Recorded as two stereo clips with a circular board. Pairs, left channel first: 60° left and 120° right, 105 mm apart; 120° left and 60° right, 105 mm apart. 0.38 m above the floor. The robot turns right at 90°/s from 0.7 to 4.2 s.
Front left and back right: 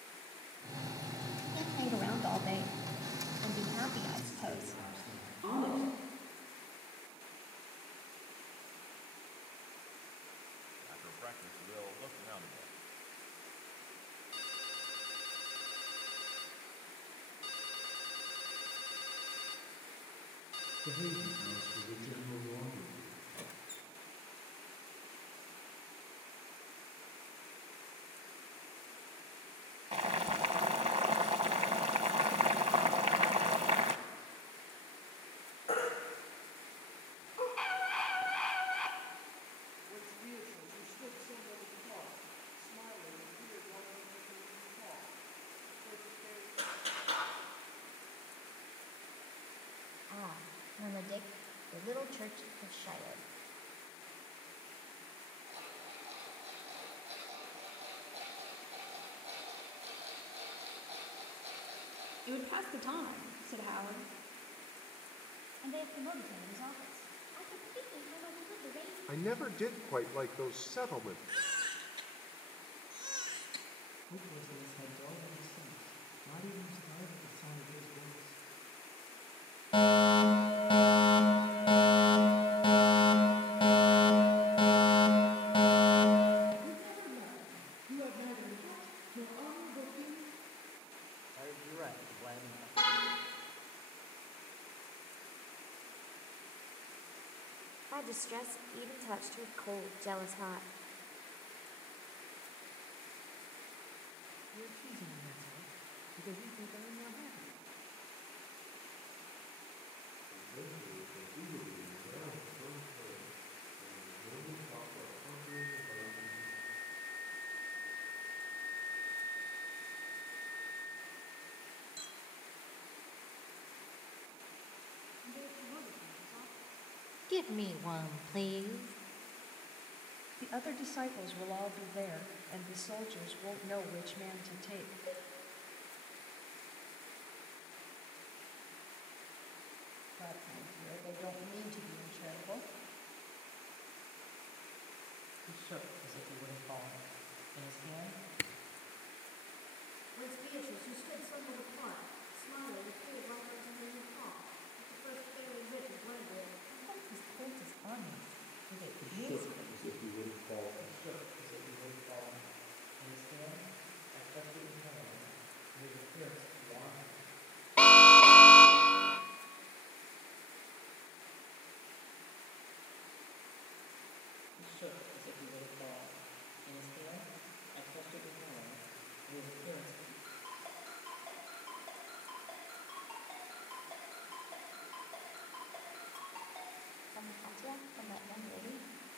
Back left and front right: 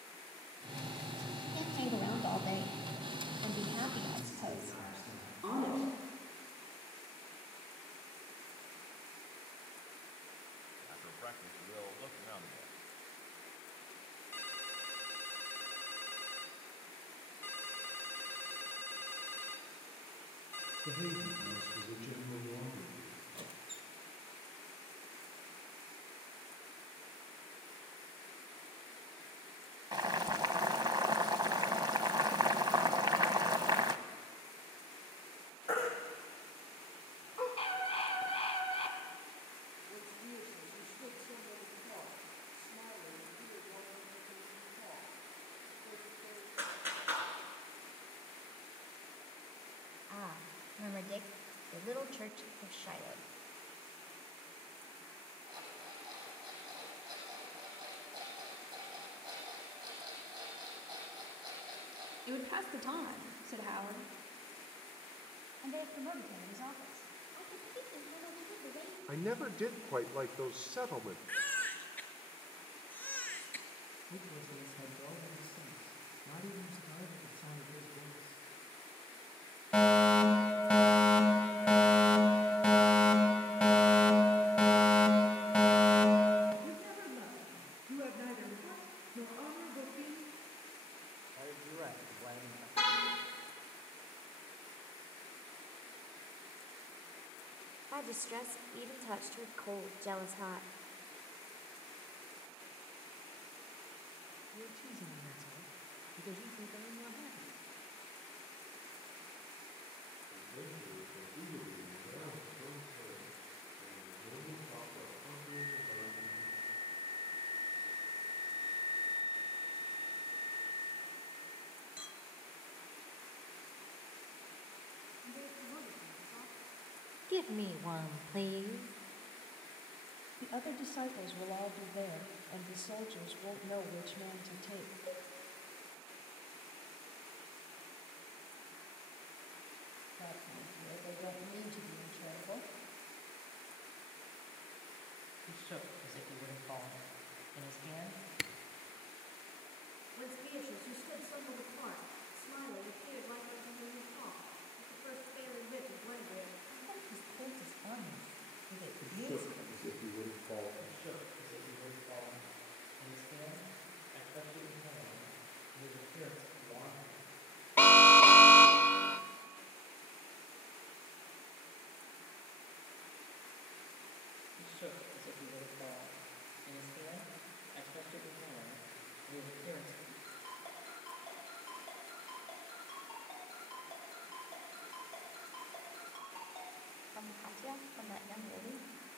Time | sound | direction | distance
1.5 | a woman speaking | 85° left | 1.5 m
4.2 | a man speaking | 125° right | 5.5 m
10.8 | a man speaking | 175° right | 1.5 m
14.3 | a ringtone | 50° left | 1.6 m
20.9 | a man speaking | 115° left | 4.5 m
23.3 | a squeak | 60° right | 0.8 m
29.9 | boiling | 110° right | 0.9 m
35.7 | a baby crying | 85° left | 6 m
37.6 | a scream | 145° left | 3.5 m
39.9 | a woman speaking | 160° left | 5.5 m
46.6 | a clap | 130° right | 4.5 m
50.1 | a woman speaking | 135° right | 1.9 m
55.5 | an alarm clock | 115° right | 9.5 m
62.3 | a woman speaking | 105° right | 2.5 m
65.6 | a woman speaking | 120° right | 2 m
67.3 | a woman speaking | 140° left | 2 m
69.1 | a man speaking | 5° right | 0.8 m
71.3 | a baby crying | 165° right | 1.7 m
74.1 | a man speaking | 90° left | 3.5 m
79.7 | a fire alarm | 50° left | 3 m
86.6 | a woman speaking | 130° right | 5 m
91.4 | a man speaking | 75° right | 1.7 m
92.8 | a car horn | 95° left | 9 m
97.9 | a woman speaking | 100° right | 1.1 m
104.5 | a man speaking | 140° right | 1.4 m
110.3 | a man speaking | 170° right | 8 m
115.5 | a flute | 125° left | 0.9 m
122.0 | a clink | 135° right | 1.0 m
125.2 | a woman speaking | 175° right | 3 m
127.3 | a woman speaking | 25° right | 0.9 m
130.4 | a woman speaking | 150° left | 1.8 m
135.1 | a cowbell | 105° left | 9.5 m
140.2 | a woman speaking | 145° left | 2 m
145.5 | a man speaking | 160° right | 3.5 m
148.4 | a camera shutter | 25° left | 0.5 m
150.2 | a woman speaking | 95° left | 4.5 m
156.7 | a woman speaking | 90° right | 2.5 m
159.0 | a man speaking | 55° left | 6.5 m
160.8 | a man speaking | 165° right | 8.5 m
167.8 | an alarm | 110° left | 0.8 m
174.6 | a man speaking | 85° left | 5.5 m
180.2 | a ringtone | 175° left | 7 m
187.2 | a woman speaking | 45° left | 1.9 m